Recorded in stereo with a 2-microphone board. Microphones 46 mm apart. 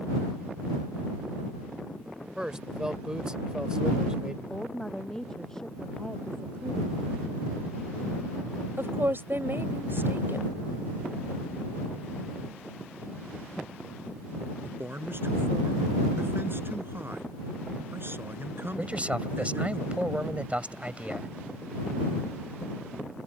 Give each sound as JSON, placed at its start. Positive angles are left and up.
{"t": 2.4, "sound": "a man speaking", "side_deg": -20}
{"t": 4.5, "sound": "a woman speaking", "side_deg": 10}
{"t": 8.8, "sound": "a woman speaking", "side_deg": -60}
{"t": 14.6, "sound": "a man speaking", "side_deg": -55}
{"t": 18.8, "sound": "a man speaking", "side_deg": -30}